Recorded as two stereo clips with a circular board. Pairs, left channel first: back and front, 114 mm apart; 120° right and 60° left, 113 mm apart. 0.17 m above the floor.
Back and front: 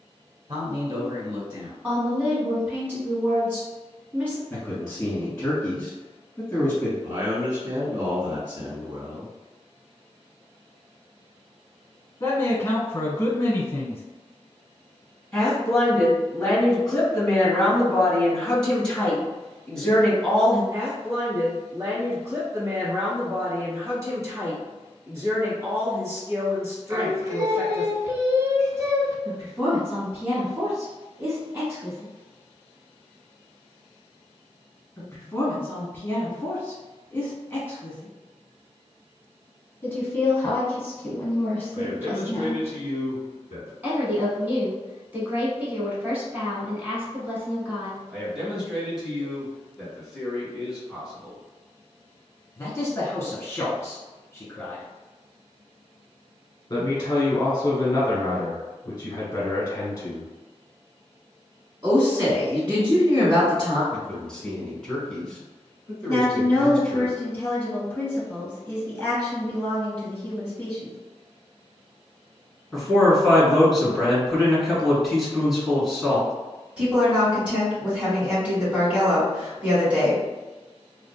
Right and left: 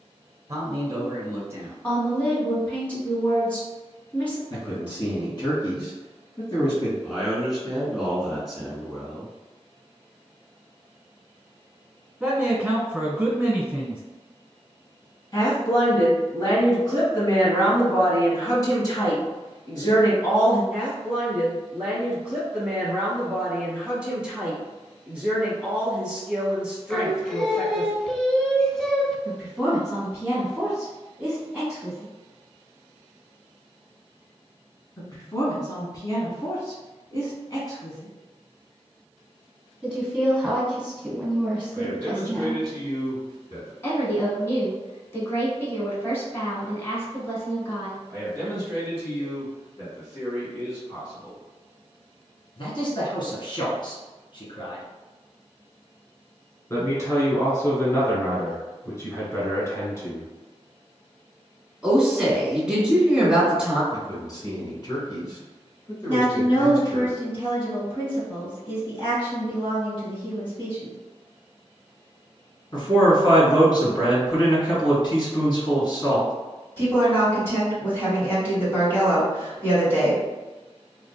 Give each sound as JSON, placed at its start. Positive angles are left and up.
{"t": 0.5, "sound": "a man speaking", "azimuth_deg": 15, "distance_m": 1.3}
{"t": 1.8, "sound": "a woman speaking", "azimuth_deg": -55, "distance_m": 1.5}
{"t": 4.5, "sound": "a man speaking", "azimuth_deg": -110, "distance_m": 1.9}
{"t": 7.0, "sound": "a man speaking", "azimuth_deg": -30, "distance_m": 1.7}
{"t": 12.2, "sound": "a man speaking", "azimuth_deg": 135, "distance_m": 1.2}
{"t": 15.3, "sound": "a woman speaking", "azimuth_deg": -100, "distance_m": 1.6}
{"t": 20.7, "sound": "a woman speaking", "azimuth_deg": -10, "distance_m": 1.2}
{"t": 26.9, "sound": "singing", "azimuth_deg": -40, "distance_m": 0.5}
{"t": 29.2, "sound": "a woman speaking", "azimuth_deg": 0, "distance_m": 1.1}
{"t": 35.0, "sound": "a woman speaking", "azimuth_deg": -130, "distance_m": 1.3}
{"t": 39.8, "sound": "a woman speaking", "azimuth_deg": 135, "distance_m": 1.2}
{"t": 41.7, "sound": "a man speaking", "azimuth_deg": 35, "distance_m": 1.7}
{"t": 43.8, "sound": "a woman speaking", "azimuth_deg": -65, "distance_m": 1.2}
{"t": 48.1, "sound": "a man speaking", "azimuth_deg": -80, "distance_m": 1.8}
{"t": 52.6, "sound": "a man speaking", "azimuth_deg": -120, "distance_m": 1.4}
{"t": 56.7, "sound": "a man speaking", "azimuth_deg": -160, "distance_m": 1.3}
{"t": 61.8, "sound": "a woman speaking", "azimuth_deg": -20, "distance_m": 1.9}
{"t": 63.9, "sound": "a man speaking", "azimuth_deg": -100, "distance_m": 1.2}
{"t": 66.1, "sound": "a woman speaking", "azimuth_deg": -110, "distance_m": 1.7}
{"t": 72.7, "sound": "a man speaking", "azimuth_deg": -90, "distance_m": 1.9}
{"t": 76.8, "sound": "a woman speaking", "azimuth_deg": -70, "distance_m": 1.5}